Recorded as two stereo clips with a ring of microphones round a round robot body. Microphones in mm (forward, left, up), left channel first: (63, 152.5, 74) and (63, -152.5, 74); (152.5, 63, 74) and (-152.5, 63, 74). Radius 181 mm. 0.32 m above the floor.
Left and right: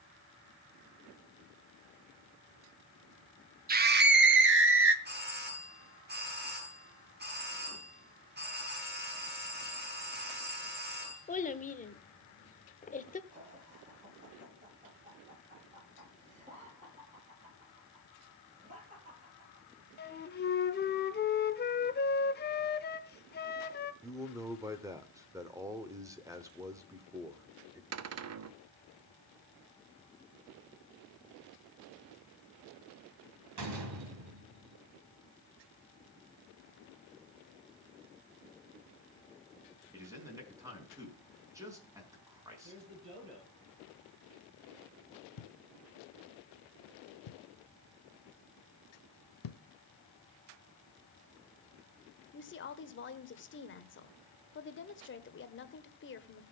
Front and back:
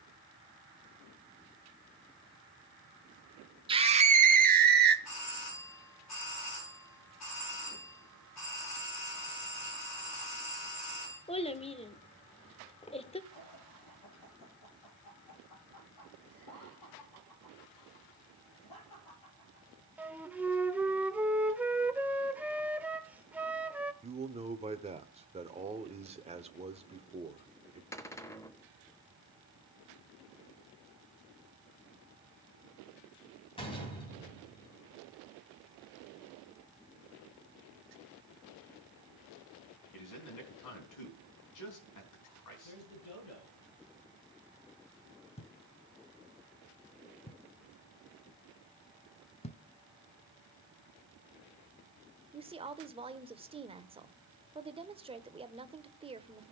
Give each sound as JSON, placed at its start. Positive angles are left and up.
{"t": 3.7, "sound": "a scream", "azimuth_deg": -120, "distance_m": 1.0}
{"t": 5.0, "sound": "a doorbell", "azimuth_deg": -35, "distance_m": 4.5}
{"t": 11.3, "sound": "a child speaking", "azimuth_deg": 50, "distance_m": 1.0}
{"t": 13.3, "sound": "laughter", "azimuth_deg": -25, "distance_m": 9.5}
{"t": 20.0, "sound": "a flute", "azimuth_deg": 100, "distance_m": 0.8}
{"t": 24.0, "sound": "a man speaking", "azimuth_deg": -155, "distance_m": 1.0}
{"t": 27.9, "sound": "a cupboard door", "azimuth_deg": -80, "distance_m": 0.6}
{"t": 33.6, "sound": "a door slam", "azimuth_deg": -75, "distance_m": 2.5}
{"t": 39.9, "sound": "a man speaking", "azimuth_deg": -10, "distance_m": 4.0}
{"t": 42.6, "sound": "a man speaking", "azimuth_deg": -40, "distance_m": 9.5}
{"t": 45.4, "sound": "a thud", "azimuth_deg": 70, "distance_m": 0.6}
{"t": 52.3, "sound": "a woman speaking", "azimuth_deg": 115, "distance_m": 1.2}